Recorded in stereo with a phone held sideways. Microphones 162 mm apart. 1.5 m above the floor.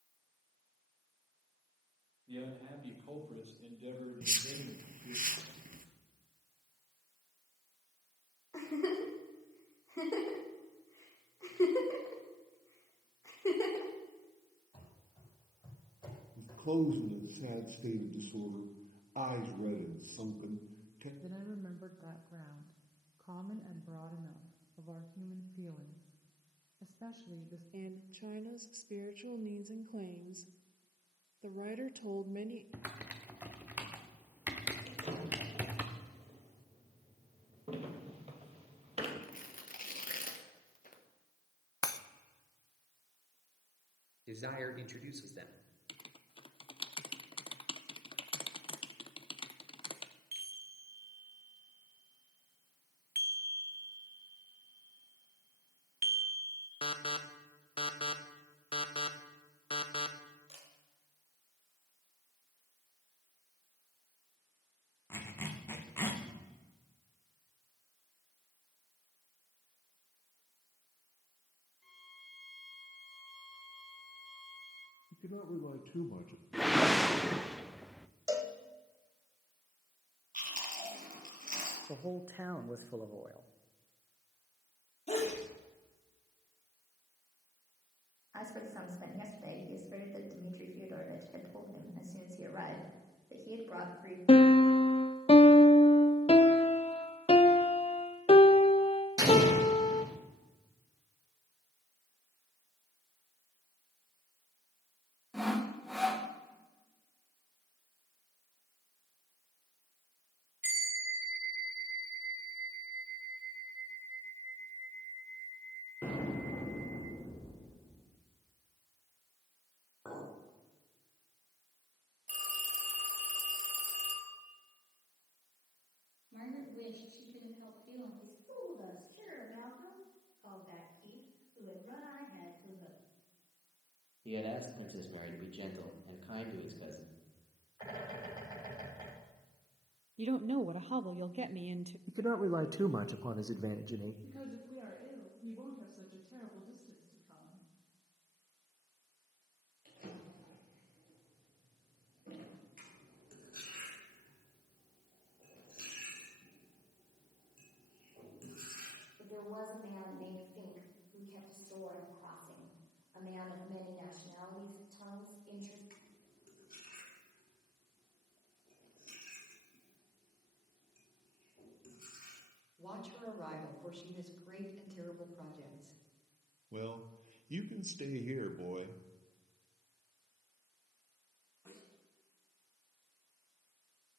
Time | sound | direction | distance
2.3 | a man speaking | 30° right (ahead or behind) | 3 m
4.2 | a whoosh | 55° right (ahead or behind) | 0.9 m
8.5 | a giggle | 20° left (ahead or behind) | 2 m
14.7 | running footsteps | 30° left (ahead or behind) | 4 m
16.4 | a man speaking | 50° right (ahead or behind) | 1.3 m
21.2 | a woman speaking | 25° right (ahead or behind) | 0.9 m
27.7 | a woman speaking | 60° right (ahead or behind) | 0.7 m
32.7 | typing on a keyboard | 10° right (ahead or behind) | 1.2 m
34.9 | a drawer | 40° right (ahead or behind) | 2.5 m
39.2 | tearing paper | 60° left (ahead or behind) | 1.5 m
41.8 | breaking glass | 25° left (ahead or behind) | 0.7 m
44.3 | a man speaking | 85° right | 1.2 m
45.9 | writing | 35° left (ahead or behind) | 0.6 m
50.3 | a chime | 70° right (ahead or behind) | 0.8 m
56.8 | an alarm | 35° left (ahead or behind) | 0.9 m
60.5 | a camera shutter | 40° right (ahead or behind) | 3 m
65.1 | a zipper | 15° left (ahead or behind) | 1.5 m
71.8 | a violin | centre (ahead or behind) | 2 m
75.1 | a man speaking | 60° left (ahead or behind) | 0.8 m
76.5 | a whoosh | centre (ahead or behind) | 0.6 m
78.3 | a cowbell | 20° right (ahead or behind) | 1.5 m
80.3 | chewing | 55° right (ahead or behind) | 3.5 m
81.9 | a man speaking | 15° right (ahead or behind) | 0.6 m
85.1 | a sneeze | 40° left (ahead or behind) | 3 m
88.3 | a woman speaking | 20° right (ahead or behind) | 3 m
94.3 | a piano | 40° left (ahead or behind) | 0.6 m
99.2 | an explosion | 20° right (ahead or behind) | 3 m
105.3 | sawing | centre (ahead or behind) | 1.6 m
110.6 | a bell | 10° right (ahead or behind) | 4.5 m
116.0 | an explosion | 15° left (ahead or behind) | 4.5 m
120.0 | a clink | 5° right (ahead or behind) | 4 m
122.3 | a phone ringing | 50° right (ahead or behind) | 2 m
126.3 | a woman speaking | 80° right | 4 m
128.2 | a woman speaking | 60° right (ahead or behind) | 5 m
134.2 | a man speaking | 35° right (ahead or behind) | 2 m
137.8 | a bird | 30° right (ahead or behind) | 7.5 m
140.2 | a woman speaking | 40° right (ahead or behind) | 0.5 m
142.1 | a man speaking | 25° right (ahead or behind) | 0.7 m
144.2 | a woman speaking | 25° right (ahead or behind) | 2.5 m
149.8 | a drawer | 60° right (ahead or behind) | 5 m
152.8 | cutlery clinking | 60° right (ahead or behind) | 4.5 m
159.2 | a woman speaking | 55° right (ahead or behind) | 7 m
165.9 | cutlery clinking | 55° left (ahead or behind) | 2.5 m
172.8 | a woman speaking | 5° right (ahead or behind) | 5.5 m
176.7 | a man speaking | 50° right (ahead or behind) | 0.9 m
181.7 | a snare drum | 15° left (ahead or behind) | 7 m